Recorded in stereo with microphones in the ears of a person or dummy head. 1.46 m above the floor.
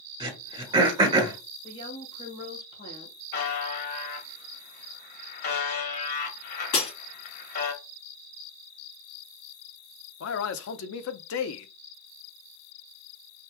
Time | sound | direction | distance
0.2 | throat clearing | 25° right (ahead or behind) | 0.8 m
1.6 | a woman speaking | 30° left (ahead or behind) | 1.5 m
3.3 | a buzzer | 60° left (ahead or behind) | 1.3 m
6.7 | breaking glass | 45° left (ahead or behind) | 1.9 m
10.2 | a man speaking | 65° left (ahead or behind) | 0.5 m